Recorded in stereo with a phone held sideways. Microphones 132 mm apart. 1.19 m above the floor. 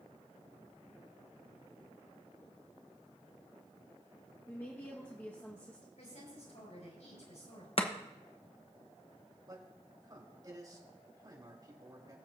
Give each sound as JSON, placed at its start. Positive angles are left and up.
{"t": 4.5, "sound": "a woman speaking", "side_deg": 15, "distance_m": 1.2}
{"t": 6.0, "sound": "a woman speaking", "side_deg": 65, "distance_m": 4.5}
{"t": 7.8, "sound": "chopping", "side_deg": 50, "distance_m": 0.9}
{"t": 9.5, "sound": "a man speaking", "side_deg": -30, "distance_m": 3.0}